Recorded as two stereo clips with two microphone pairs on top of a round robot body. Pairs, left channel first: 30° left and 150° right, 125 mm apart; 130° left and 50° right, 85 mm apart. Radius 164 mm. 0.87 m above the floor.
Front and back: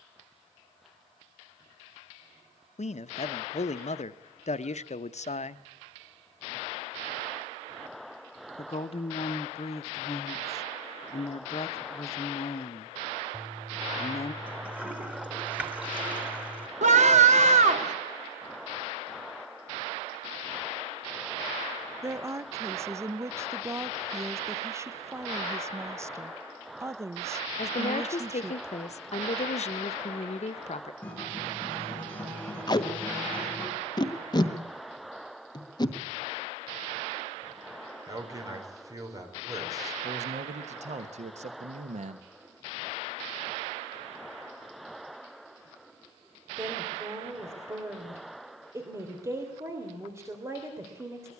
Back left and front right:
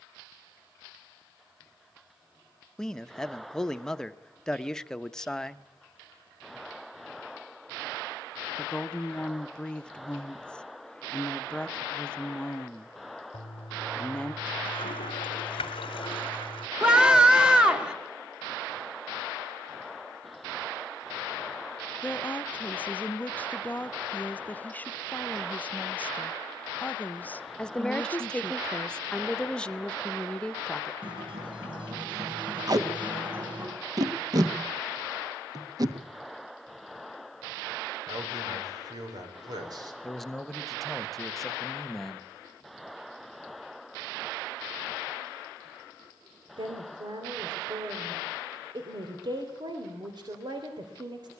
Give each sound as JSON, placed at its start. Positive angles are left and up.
{"t": 2.8, "sound": "a man speaking", "azimuth_deg": 45, "distance_m": 0.9}
{"t": 8.6, "sound": "a woman speaking", "azimuth_deg": 50, "distance_m": 0.9}
{"t": 13.3, "sound": "a toilet flushing", "azimuth_deg": 135, "distance_m": 1.1}
{"t": 16.8, "sound": "a scream", "azimuth_deg": -130, "distance_m": 2.0}
{"t": 22.0, "sound": "a woman speaking", "azimuth_deg": 175, "distance_m": 0.8}
{"t": 27.6, "sound": "a woman speaking", "azimuth_deg": 50, "distance_m": 1.0}
{"t": 31.0, "sound": "a guitar", "azimuth_deg": -45, "distance_m": 7.0}
{"t": 32.7, "sound": "tape being pulled", "azimuth_deg": -20, "distance_m": 1.6}
{"t": 38.1, "sound": "a man speaking", "azimuth_deg": -85, "distance_m": 4.5}
{"t": 40.0, "sound": "a man speaking", "azimuth_deg": -140, "distance_m": 1.4}
{"t": 46.6, "sound": "a woman speaking", "azimuth_deg": -80, "distance_m": 3.0}